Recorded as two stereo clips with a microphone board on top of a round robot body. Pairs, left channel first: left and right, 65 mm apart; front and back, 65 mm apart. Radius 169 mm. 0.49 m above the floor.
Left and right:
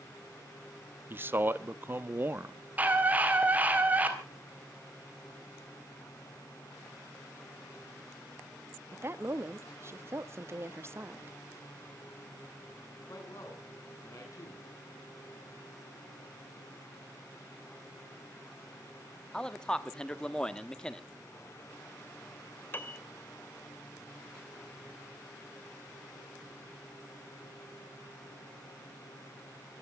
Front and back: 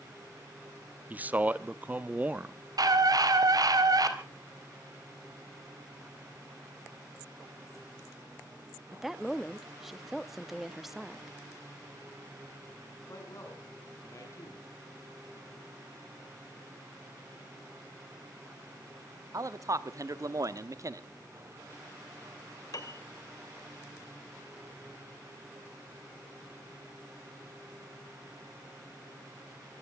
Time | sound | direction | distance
1.1 | a man speaking | 125° right | 1.2 m
2.8 | a scream | 155° right | 4 m
8.9 | a woman speaking | 95° right | 1.5 m
13.1 | a man speaking | 50° left | 5.5 m
19.3 | a man speaking | 165° left | 1.3 m
22.7 | a piano | 30° left | 2.5 m